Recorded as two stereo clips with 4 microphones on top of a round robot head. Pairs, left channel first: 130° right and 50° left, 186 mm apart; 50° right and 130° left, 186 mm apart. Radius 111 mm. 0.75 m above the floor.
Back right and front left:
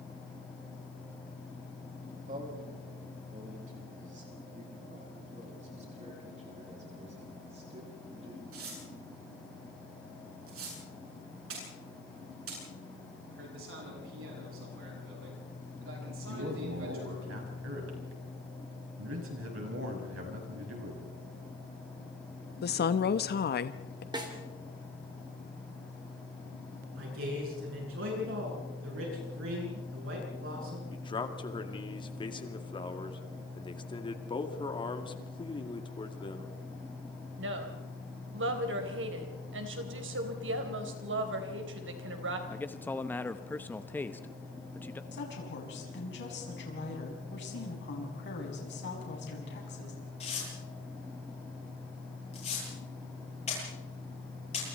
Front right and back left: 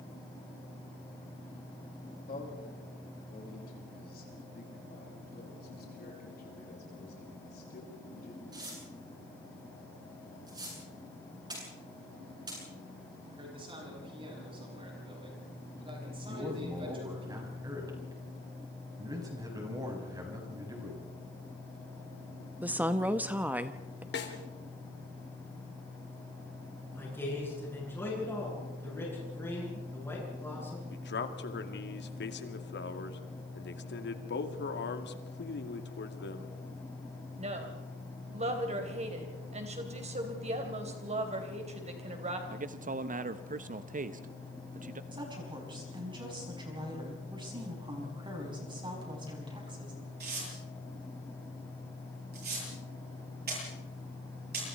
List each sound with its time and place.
2.3 s a man speaking: straight ahead, 5.5 m; by 8.4 s 10° right, 9.5 m
8.5 s tearing paper: 60° left, 9 m
13.3 s a man speaking: 65° left, 9 m
16.3 s a man speaking: 60° left, 5.5 m
22.6 s a woman speaking: 150° right, 0.9 m
24.1 s a snare drum: 20° right, 3 m
26.9 s a man speaking: 30° left, 9 m
30.9 s a man speaking: 65° right, 2 m
37.4 s a woman speaking: 70° left, 3.5 m
42.5 s a man speaking: 155° left, 0.8 m
45.1 s a woman speaking: 160° right, 6 m
50.2 s tearing paper: 170° left, 10 m